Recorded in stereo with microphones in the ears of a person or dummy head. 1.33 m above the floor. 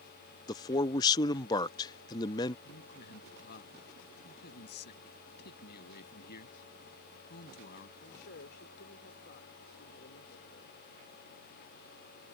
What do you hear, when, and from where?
0.5 s a man speaking: 25° left (ahead or behind)
2.6 s a man speaking: 50° left (ahead or behind)
8.0 s a man speaking: 65° left (ahead or behind)